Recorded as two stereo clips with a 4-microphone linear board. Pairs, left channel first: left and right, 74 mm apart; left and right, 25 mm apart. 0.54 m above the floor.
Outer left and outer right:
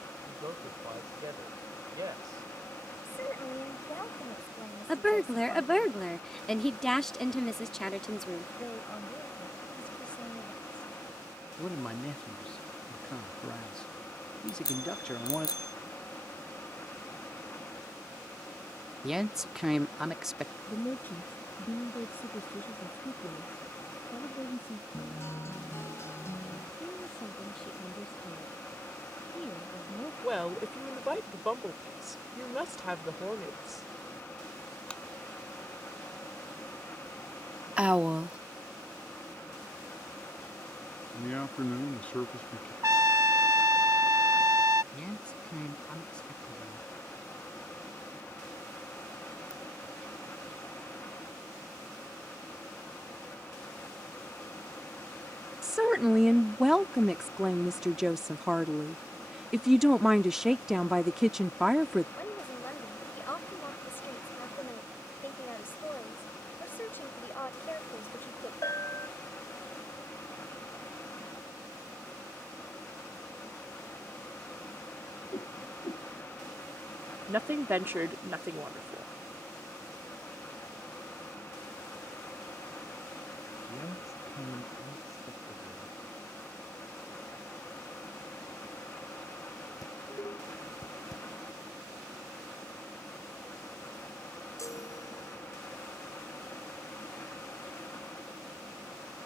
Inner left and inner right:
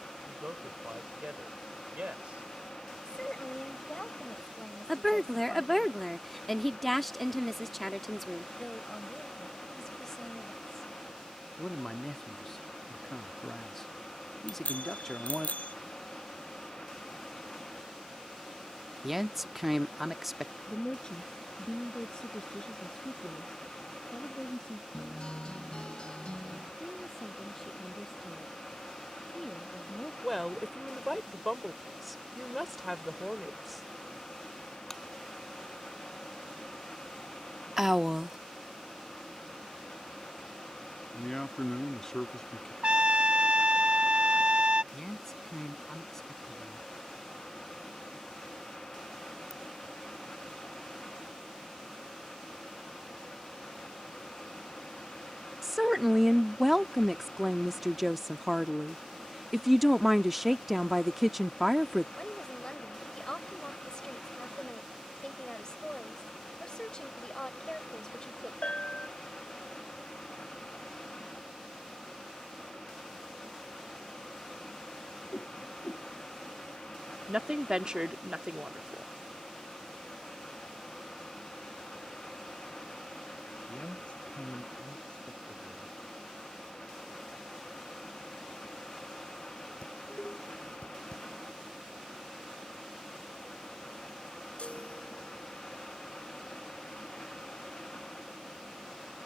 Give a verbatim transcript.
We both apply together. Yes. Certainly, Dad can explain this. A burglar, a burglar! And he dashed into Missus Chatterton's room. One of my nephews, Colonel Brass, he's a conductor on one of... The answer came unexpected. The merchant, being both superstitious and scrupulous, thought it wasn't too close. Here was something she understood. Here was no... Well, if you invite the bumblebees, you must have the hornets. Owl. In the afternoon, the surface became... The answer came unexpectedly. Certainly, and welcome, exclaimed Mister Joseph heartily. If you don't mind a shakedown by the kitchen fire for... When he was in London, he often walked the streets half the night, thinking out his stories, or searching for the odd characters which he could... Nothing ventured, nothing wonderful. Yeah. Mm-hmm.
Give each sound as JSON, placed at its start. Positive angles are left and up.
{"t": 0.3, "sound": "a man speaking", "side_deg": -65}
{"t": 3.0, "sound": "a woman speaking", "side_deg": 40}
{"t": 4.9, "sound": "a woman speaking", "side_deg": 5}
{"t": 8.6, "sound": "a woman speaking", "side_deg": 20}
{"t": 11.6, "sound": "a man speaking", "side_deg": 15}
{"t": 14.5, "sound": "a bicycle bell", "side_deg": 70}
{"t": 19.0, "sound": "a man speaking", "side_deg": -5}
{"t": 20.7, "sound": "a woman speaking", "side_deg": 30}
{"t": 24.9, "sound": "a guitar", "side_deg": 40}
{"t": 26.8, "sound": "a woman speaking", "side_deg": 10}
{"t": 30.2, "sound": "a woman speaking", "side_deg": 0}
{"t": 34.9, "sound": "tapping", "side_deg": 15}
{"t": 37.8, "sound": "a woman speaking", "side_deg": -20}
{"t": 41.1, "sound": "a man speaking", "side_deg": 20}
{"t": 42.8, "sound": "a trumpet", "side_deg": -50}
{"t": 44.9, "sound": "a man speaking", "side_deg": 15}
{"t": 49.5, "sound": "a ringtone", "side_deg": 10}
{"t": 55.6, "sound": "a woman speaking", "side_deg": -5}
{"t": 62.2, "sound": "a woman speaking", "side_deg": 30}
{"t": 68.6, "sound": "a bell", "side_deg": 50}
{"t": 75.3, "sound": "a whoosh", "side_deg": 65}
{"t": 77.3, "sound": "a woman speaking", "side_deg": -35}
{"t": 83.7, "sound": "a man speaking", "side_deg": 50}
{"t": 89.8, "sound": "dishes clattering", "side_deg": 60}
{"t": 94.6, "sound": "a chime", "side_deg": 55}